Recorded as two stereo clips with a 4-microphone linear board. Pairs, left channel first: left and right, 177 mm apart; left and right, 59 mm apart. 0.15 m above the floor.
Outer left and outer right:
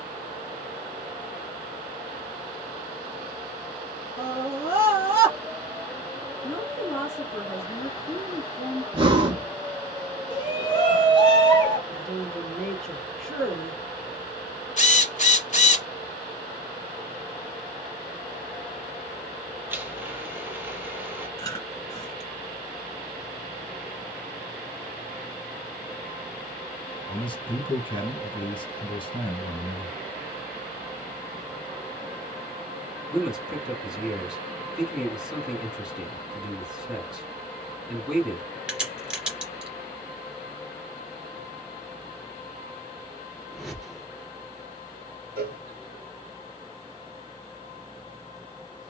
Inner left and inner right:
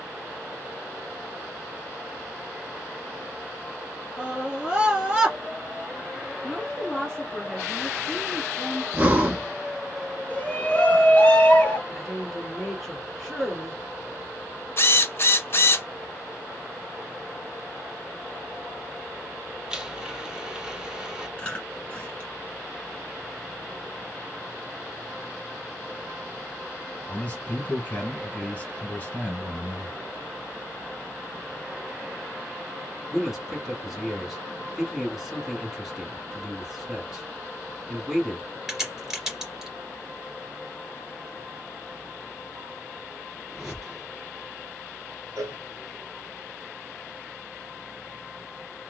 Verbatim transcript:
Não tem massa por radinho aqui no fundo. Danger nature, surely. Alles dunkelkern against understand one another. Loomis pricked up his ears, thinking it was something interesting to do with sex, and waited.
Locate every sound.
4.2 s a scream: 15° right (ahead or behind), 2.5 m
6.4 s a woman speaking: 15° left (ahead or behind), 2.5 m
8.9 s breathing: 30° right (ahead or behind), 0.8 m
10.3 s a shout: 30° left (ahead or behind), 1.8 m
11.9 s a woman speaking: 5° left (ahead or behind), 2.5 m
14.8 s a drill: 45° left (ahead or behind), 0.6 m
19.7 s a blender: 10° right (ahead or behind), 0.9 m
21.4 s chewing: 20° left (ahead or behind), 1.9 m
27.1 s a man speaking: 30° left (ahead or behind), 1.6 m
33.1 s a man speaking: 5° right (ahead or behind), 1.5 m
38.7 s a crack: 5° right (ahead or behind), 2.5 m
43.5 s a whoosh: centre (ahead or behind), 2.5 m
45.4 s a cowbell: 60° right (ahead or behind), 0.7 m